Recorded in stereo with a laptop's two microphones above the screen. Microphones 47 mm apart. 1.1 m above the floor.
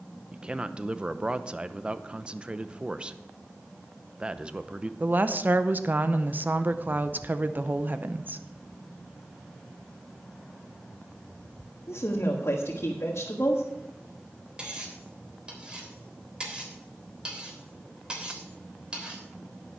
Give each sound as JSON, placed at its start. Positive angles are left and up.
{"t": 0.3, "sound": "a man speaking", "side_deg": -25, "distance_m": 0.7}
{"t": 5.0, "sound": "a woman speaking", "side_deg": -40, "distance_m": 0.6}
{"t": 11.9, "sound": "a woman speaking", "side_deg": 80, "distance_m": 1.5}
{"t": 14.6, "sound": "cutlery clinking", "side_deg": -20, "distance_m": 3.0}